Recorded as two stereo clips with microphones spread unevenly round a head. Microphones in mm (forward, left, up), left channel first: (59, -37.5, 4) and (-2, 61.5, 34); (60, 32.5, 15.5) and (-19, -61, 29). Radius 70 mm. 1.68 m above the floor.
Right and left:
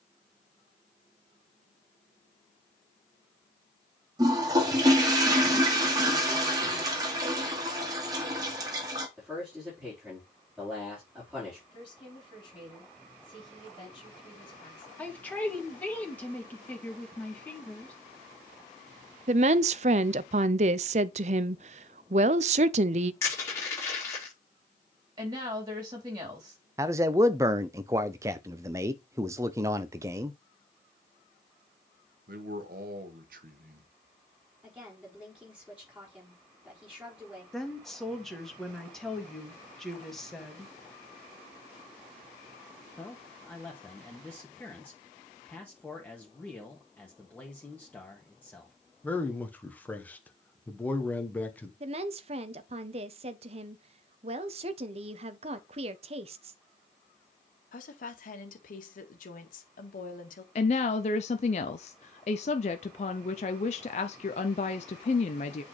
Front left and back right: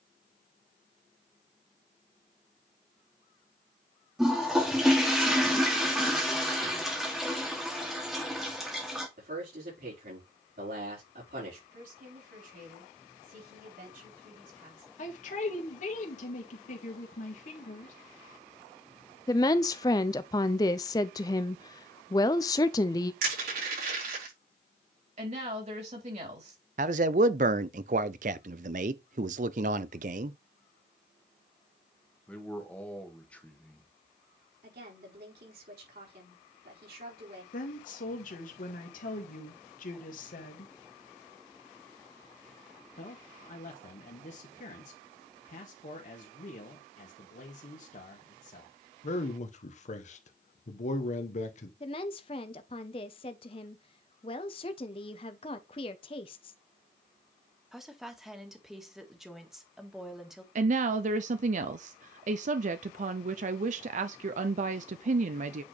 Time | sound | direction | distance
4.2 | a toilet flushing | 150° left | 1.4 m
9.2 | a man speaking | 150° right | 4.5 m
11.7 | a woman speaking | 120° right | 4.5 m
15.0 | a man speaking | 25° left | 1.8 m
19.3 | a woman speaking | 120° left | 0.5 m
23.2 | crushing | 130° right | 4.5 m
25.2 | a woman speaking | 175° right | 3 m
26.8 | a man speaking | 165° right | 0.6 m
32.3 | a man speaking | 135° left | 1.3 m
34.6 | a woman speaking | 155° right | 4 m
37.5 | a woman speaking | 30° left | 1.9 m
43.0 | a man speaking | 20° left | 1.7 m
49.0 | a man speaking | 20° left | 1.3 m
51.8 | a woman speaking | 105° left | 0.8 m
57.7 | a woman speaking | 45° right | 1.7 m
60.5 | a woman speaking | 100° right | 0.5 m